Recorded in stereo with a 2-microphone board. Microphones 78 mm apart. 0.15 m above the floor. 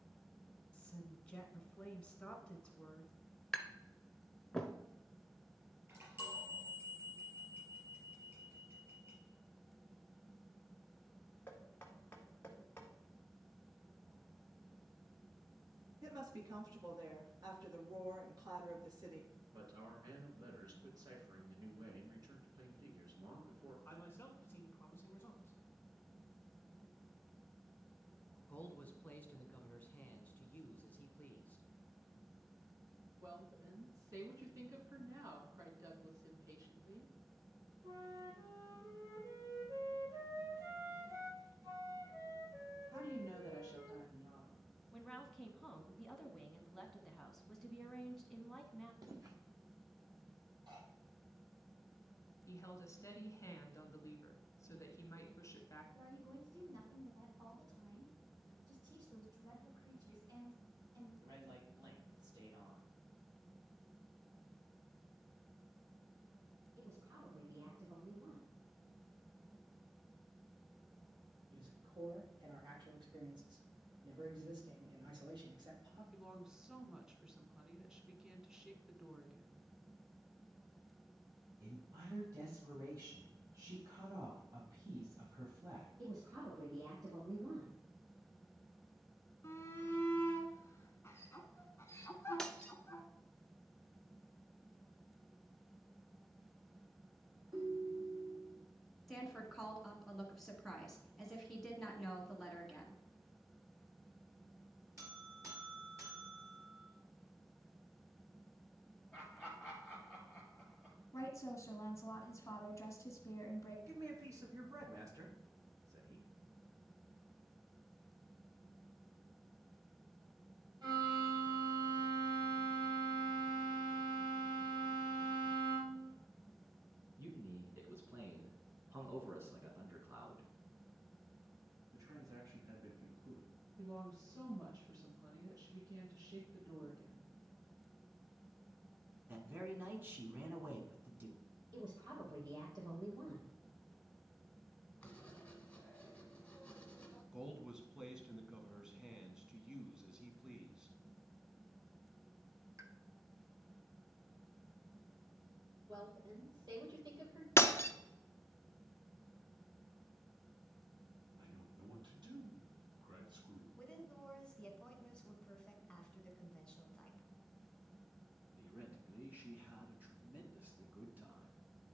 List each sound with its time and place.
0.7 s a woman speaking: 15° left (ahead or behind), 1.2 m
3.5 s tapping: 5° left (ahead or behind), 0.9 m
5.9 s a chime: 35° right (ahead or behind), 4 m
11.5 s knocking: 25° left (ahead or behind), 1.4 m
16.0 s a woman speaking: 55° right (ahead or behind), 2.5 m
19.5 s a man speaking: 55° right (ahead or behind), 2.5 m
23.9 s a man speaking: 30° left (ahead or behind), 1.4 m
28.5 s a man speaking: 20° left (ahead or behind), 1.1 m
33.2 s a woman speaking: 45° right (ahead or behind), 2.0 m
37.8 s a flute: 50° right (ahead or behind), 2.0 m
42.9 s a woman speaking: 45° right (ahead or behind), 3.5 m
44.9 s a woman speaking: 5° left (ahead or behind), 1.1 m
49.0 s footsteps: 50° right (ahead or behind), 1.5 m
50.7 s cutlery clinking: 75° right (ahead or behind), 2.5 m
52.5 s a woman speaking: 40° left (ahead or behind), 1.4 m
55.9 s a woman speaking: 60° right (ahead or behind), 3.5 m
61.2 s a man speaking: 60° right (ahead or behind), 3.5 m
66.8 s a woman speaking: 40° right (ahead or behind), 2 m
71.5 s a man speaking: 70° right (ahead or behind), 4 m
76.1 s a woman speaking: 10° right (ahead or behind), 1.1 m
81.6 s a woman speaking: 50° right (ahead or behind), 4 m
86.0 s a woman speaking: 55° right (ahead or behind), 2 m
89.4 s a shout: 35° left (ahead or behind), 1.8 m
92.4 s breaking glass: 10° left (ahead or behind), 0.6 m
97.5 s a ringtone: 75° right (ahead or behind), 3 m
99.1 s a woman speaking: 5° left (ahead or behind), 1.8 m
105.0 s a buzzer: 40° right (ahead or behind), 2.5 m
109.1 s laughter: centre (ahead or behind), 1.7 m
111.1 s a woman speaking: 35° left (ahead or behind), 1.5 m
113.9 s a man speaking: 45° right (ahead or behind), 2 m
120.8 s a violin: 70° right (ahead or behind), 3 m
127.2 s a man speaking: 30° right (ahead or behind), 1.9 m
131.9 s a man speaking: 50° right (ahead or behind), 2.5 m
133.8 s a woman speaking: 50° right (ahead or behind), 2.5 m
139.3 s a man speaking: 25° right (ahead or behind), 1.6 m
141.7 s a woman speaking: 65° right (ahead or behind), 3 m
145.0 s writing: 15° left (ahead or behind), 1.6 m
147.3 s a man speaking: 10° right (ahead or behind), 1.1 m
152.8 s a pop: 40° right (ahead or behind), 0.8 m
155.9 s a woman speaking: 65° right (ahead or behind), 3 m
157.6 s breaking glass: 35° left (ahead or behind), 0.6 m
161.4 s a man speaking: 70° right (ahead or behind), 4 m
163.8 s a woman speaking: 15° left (ahead or behind), 1.4 m
168.6 s a man speaking: 20° right (ahead or behind), 1.9 m